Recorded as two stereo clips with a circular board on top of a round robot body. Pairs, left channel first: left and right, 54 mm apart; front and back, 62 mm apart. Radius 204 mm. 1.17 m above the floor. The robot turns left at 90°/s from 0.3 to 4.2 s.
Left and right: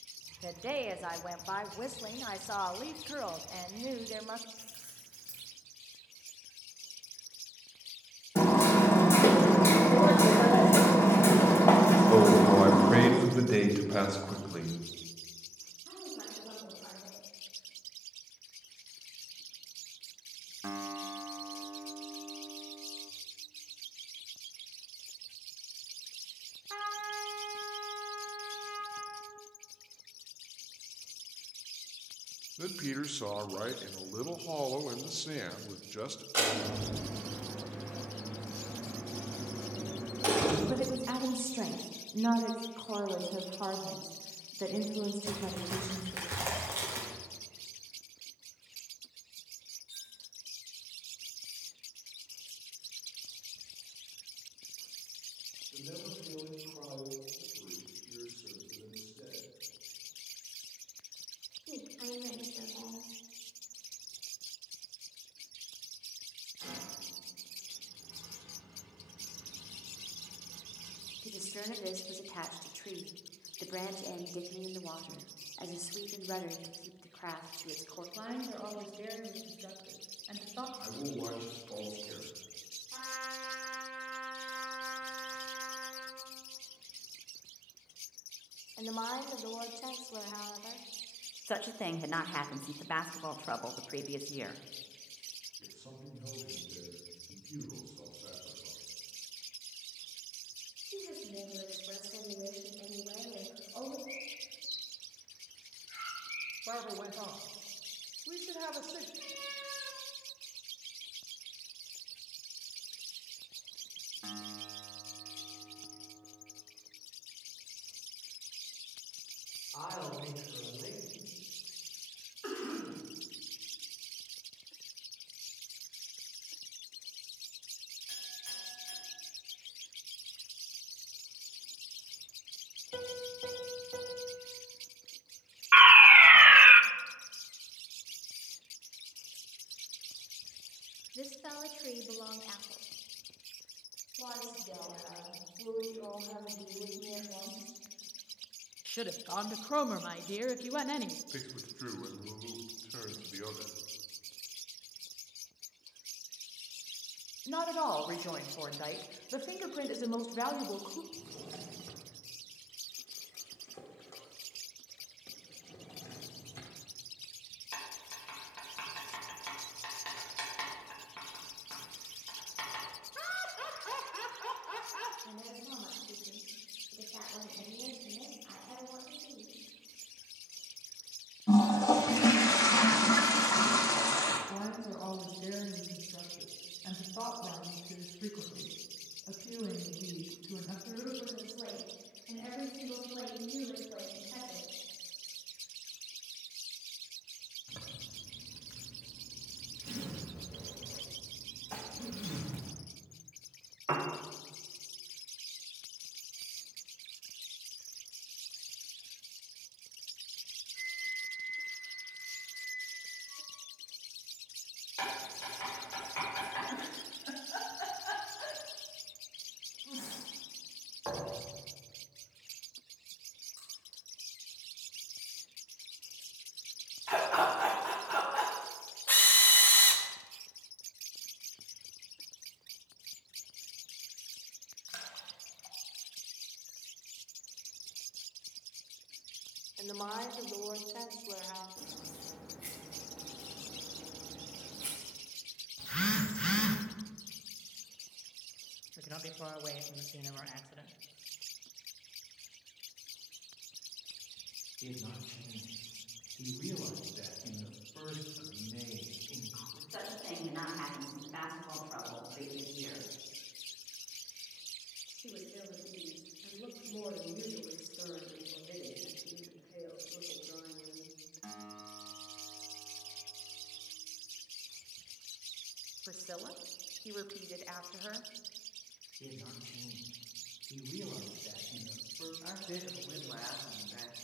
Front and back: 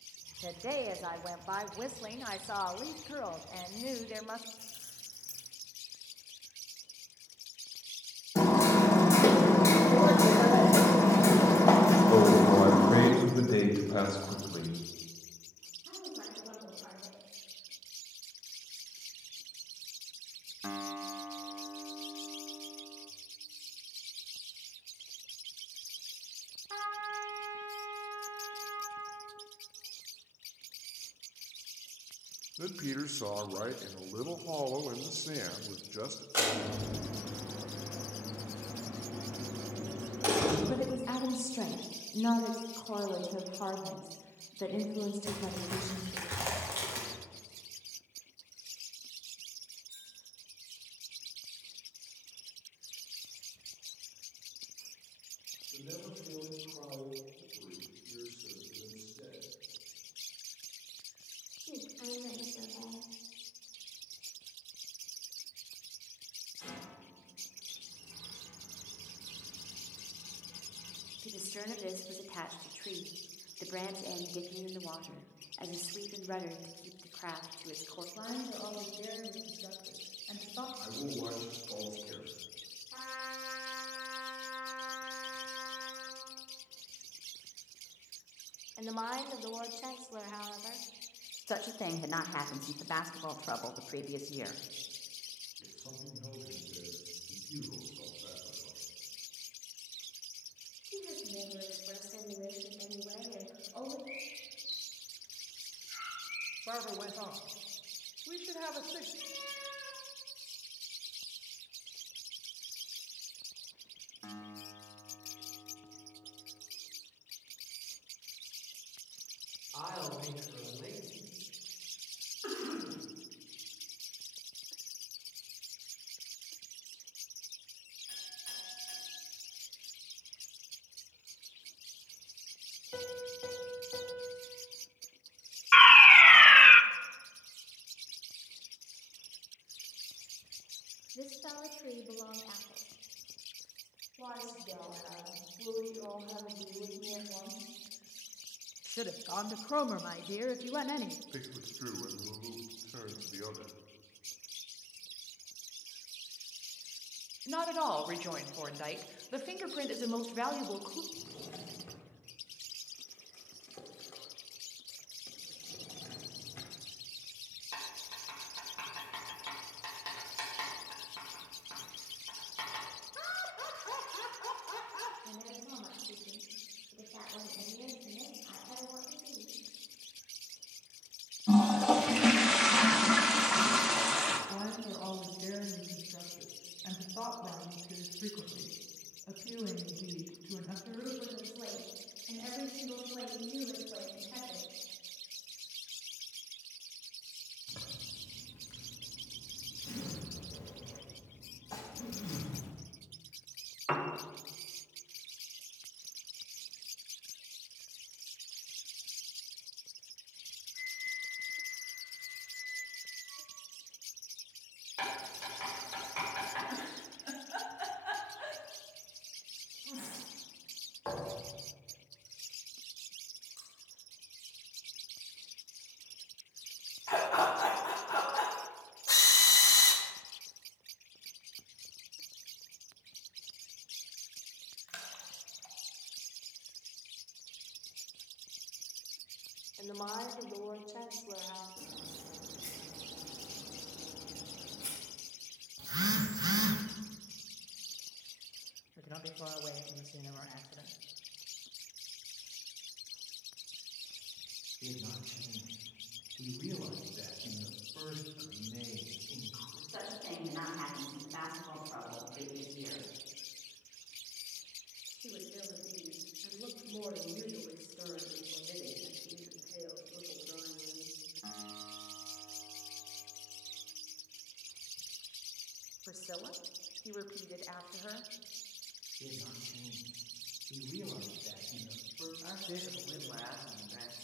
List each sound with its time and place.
0.4 s a woman speaking: 120° right, 0.6 m; by 4.5 s 100° right, 0.6 m
4.6 s keys jangling: 160° right, 0.7 m
8.3 s hammering: 50° left, 0.9 m
12.1 s a man speaking: 5° right, 1.3 m
15.8 s a woman speaking: 140° left, 2.5 m
20.6 s a guitar: 120° right, 0.7 m
26.7 s a trumpet: 145° right, 1.1 m
32.6 s a man speaking: 170° right, 0.8 m
36.3 s a door slam: 135° right, 5 m
40.6 s a woman speaking: 45° right, 1.3 m
45.2 s a crack: 130° right, 1.6 m
49.9 s cutlery clinking: 170° right, 1.5 m
55.7 s a man speaking: 140° right, 4 m
61.7 s a woman speaking: 30° right, 1.9 m
66.6 s a rattle: 65° right, 1.8 m
71.2 s a woman speaking: 60° left, 0.9 m
78.2 s a woman speaking: 20° right, 1.7 m
80.8 s a man speaking: 135° right, 2.5 m
82.9 s a trumpet: 175° right, 3 m
88.8 s a woman speaking: 100° left, 0.6 m
91.5 s a woman speaking: 35° left, 0.6 m
95.6 s a man speaking: 110° right, 3 m
100.8 s a woman speaking: 120° right, 2 m
104.1 s a bird: 135° left, 3 m
106.7 s a woman speaking: 110° right, 0.9 m
109.2 s a cat meowing: 70° right, 1.7 m
114.2 s a guitar: 35° right, 1.2 m
119.7 s a woman speaking: 115° left, 2.5 m
122.4 s a cough: 145° left, 3 m
128.1 s a clink: 175° right, 4.5 m
132.9 s a piano: 100° right, 0.8 m
135.7 s a fire alarm: 70° right, 0.9 m
141.2 s a woman speaking: 15° left, 0.7 m
144.2 s a woman speaking: 145° left, 2.5 m
148.8 s a woman speaking: 30° left, 0.5 m
151.3 s a man speaking: 170° left, 1.2 m
157.5 s a woman speaking: 85° left, 0.8 m
161.1 s a drawer: 60° left, 1.0 m
167.7 s writing: 155° left, 3 m
173.2 s laughter: 20° left, 1.1 m
175.2 s a woman speaking: 160° right, 1.8 m
181.5 s a toilet flushing: 95° left, 0.6 m
184.5 s a woman speaking: 65° left, 1.4 m
190.8 s a woman speaking: 105° left, 3 m
197.7 s a zipper: 40° right, 0.9 m
201.7 s dishes clattering: 30° left, 0.7 m
203.9 s a piano: 100° right, 0.9 m
210.7 s a flute: 135° left, 5 m
215.0 s writing: 140° left, 5 m
216.7 s a giggle: 120° left, 0.9 m
221.1 s a thud: 60° right, 1.3 m
223.6 s chewing: 130° right, 3.5 m
227.1 s a dog barking: 35° right, 0.8 m
229.1 s a drill: 35° left, 0.7 m
234.9 s a splash: 105° left, 1.8 m
239.8 s a woman speaking: 20° left, 1.1 m
241.8 s a crack: 160° right, 0.6 m
245.8 s a phone buzzing: 165° left, 0.6 m
249.0 s a man speaking: 10° left, 0.6 m
254.8 s a man speaking: 145° left, 2 m
259.9 s a woman speaking: 160° right, 4.5 m
265.1 s a woman speaking: 120° left, 1.9 m
271.4 s a guitar: 170° left, 1.7 m
276.1 s a woman speaking: 20° right, 0.9 m
279.2 s a man speaking: 140° left, 2 m
282.4 s a man speaking: 145° left, 1.5 m